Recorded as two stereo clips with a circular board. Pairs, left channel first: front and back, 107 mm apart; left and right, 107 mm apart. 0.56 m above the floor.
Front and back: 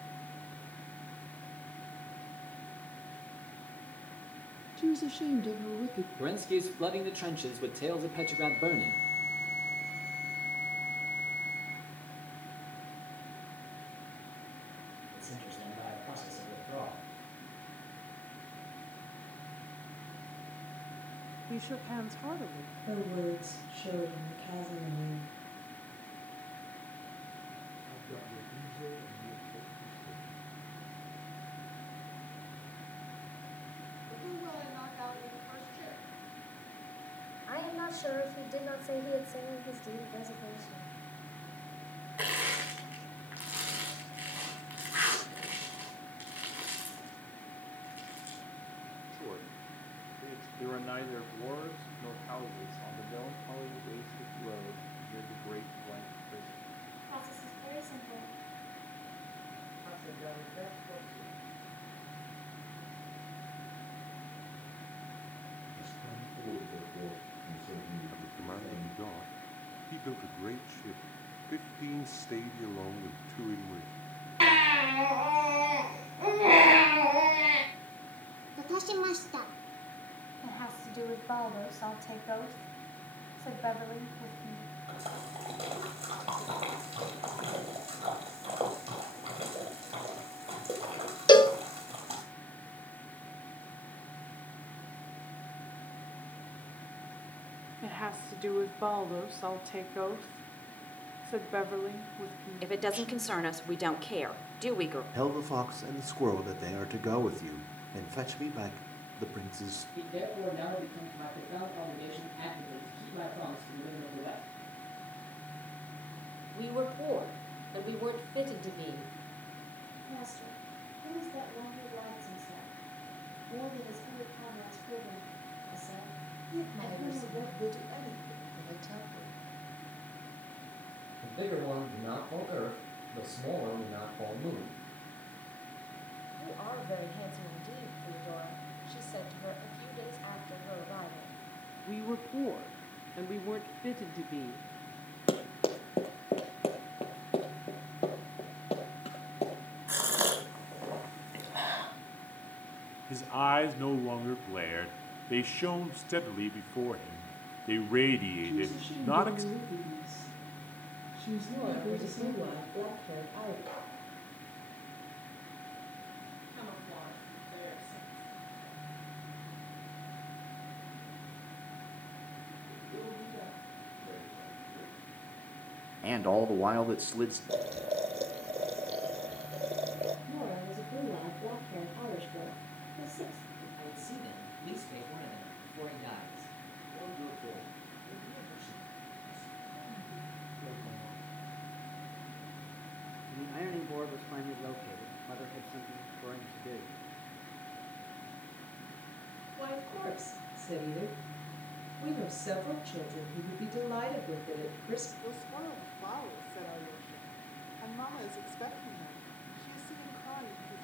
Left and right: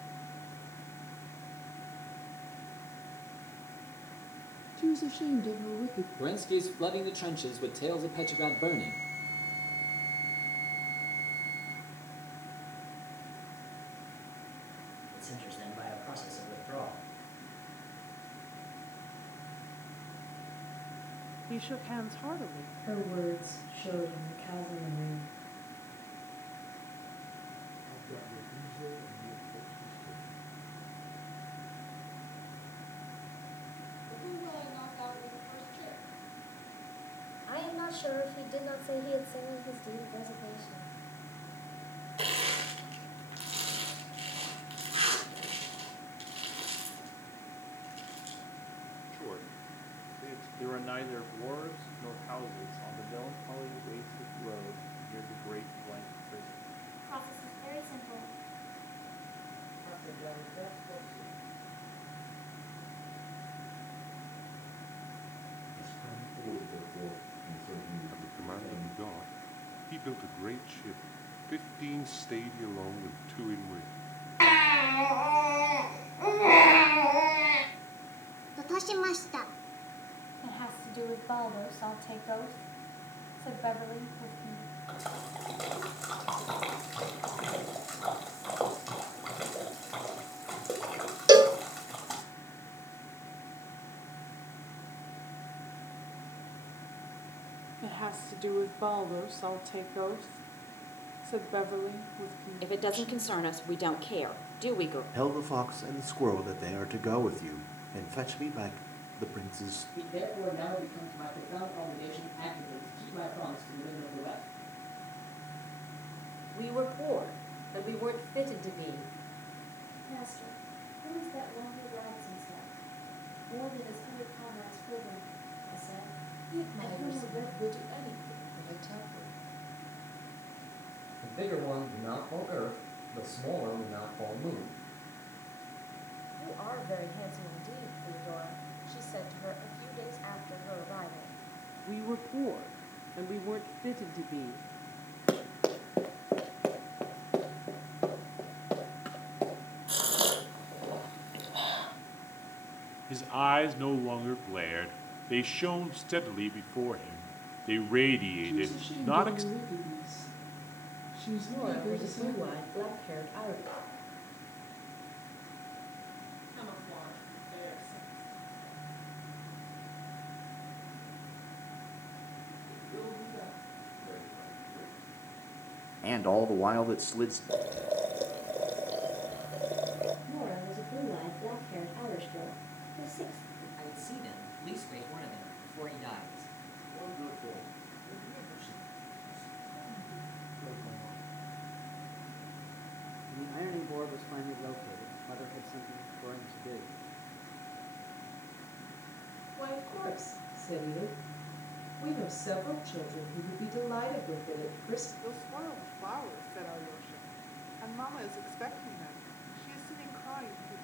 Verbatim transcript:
She was ashamed of her wicked. Kerensky is flooding the trenches with tales of Petrograd burning. It's interesting by a process of withdrawal. He shook hands heartily. Her words showed in the chasm in the room. I've got your easel and your pictures. Who will I knock out in the first tip? I am not sure. He did not say he had sent in his deed of resignation. Short. There are neither wharves nor houses on the melancholy wasted road near the great blank prison. The process is very simple. After commanding dock, he built a great ship, fifteen stadia long with two in width. It has to do with Baldos, I'll take oath, said Beverly with It has to do with Baldos, I'll take oath, said Beverly with contempt. If it doesn't concern us, we don't care. Do we, girl? Tell the fox and the squirrel that they are to go with you, and fetch me back the prince's. It therefore now becomes my profound obligation actively to keep my promise to the women of the West. We were poor, but we weren't fitted to be. Master, who is that one who rides himself? More than his hundred comrades for him, I said. He admires him and will do anything for the temple. The bigger one we now call Earth, the smaller we now call Moon. You are very handsome indeed, Theodora, she said to her a few days after her arrival. We were poor, and we weren't fitted to be. His eyes no longer glared. They shone steadily before him. They radiated, not ex- She's Nora was a blue-eyed, black-haired Irish. Camouflage for their sakes. And all the while that slid. Nora was a blue-eyed, black-haired Irish girl. The sixth. I had seen him, at least for the morning, before he dies. Wonderful. The ironing board was finally located. Mother had something for him to do. Why, of course, said Edith. We know several children who would be delighted with it at Christmas. They'll spoil the flowers, said Alyosha. And Mama is expecting them. She is sitting crying.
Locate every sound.
4.8 s a woman speaking: 100° left, 0.9 m
6.2 s a man speaking: 115° left, 1.3 m
8.2 s a flute: 100° right, 4.5 m
15.1 s a man speaking: straight behind, 9 m
21.5 s a woman speaking: 155° right, 0.7 m
22.8 s a woman speaking: 160° left, 3 m
27.9 s a man speaking: 110° right, 6 m
34.1 s a woman speaking: 120° left, 6.5 m
37.5 s a woman speaking: 60° left, 2.5 m
42.2 s crushing: 105° right, 5 m
49.1 s a man speaking: 160° left, 1.5 m
50.6 s a man speaking: 35° left, 0.9 m
57.0 s a woman speaking: 165° right, 4.5 m
59.8 s a man speaking: 125° left, 5.5 m
65.8 s a man speaking: 155° right, 7.5 m
68.1 s a man speaking: 15° right, 1.0 m
74.4 s a baby crying: 155° left, 4.5 m
78.6 s a woman speaking: 175° left, 1.4 m
80.4 s a woman speaking: 55° left, 3 m
84.9 s a splash: straight behind, 3.5 m
91.3 s a cowbell: 40° right, 0.8 m
97.8 s a woman speaking: 105° right, 1.1 m
102.6 s a woman speaking: 85° left, 1.3 m
105.1 s a man speaking: 135° right, 1.2 m
110.0 s a man speaking: 155° left, 6 m
116.5 s a woman speaking: 145° right, 2.5 m
120.1 s a woman speaking: 165° left, 8.5 m
126.5 s a woman speaking: 130° right, 3 m
131.2 s a man speaking: 145° right, 3 m
136.4 s a woman speaking: 40° left, 2 m
141.8 s a woman speaking: 65° right, 0.7 m
145.3 s running footsteps: 15° left, 1.0 m; by 149.6 s 10° left, 3.5 m
149.9 s a gasp: 115° right, 2.5 m
153.1 s a man speaking: 20° right, 1.0 m
158.4 s a woman speaking: straight behind, 9 m
161.5 s a woman speaking: 165° right, 2.5 m
163.7 s a gunshot: 145° left, 9 m
166.5 s a woman speaking: 135° right, 6.5 m
172.7 s a man speaking: 175° right, 5 m
176.0 s a man speaking: 130° left, 0.9 m
177.5 s boiling: 160° right, 0.6 m
180.3 s a woman speaking: straight behind, 10 m
183.8 s a man speaking: straight behind, 5 m
186.9 s a man speaking: 165° right, 7.5 m
193.3 s a man speaking: 115° right, 1.6 m
199.6 s a woman speaking: 150° left, 6 m
205.2 s a woman speaking: 15° right, 1.6 m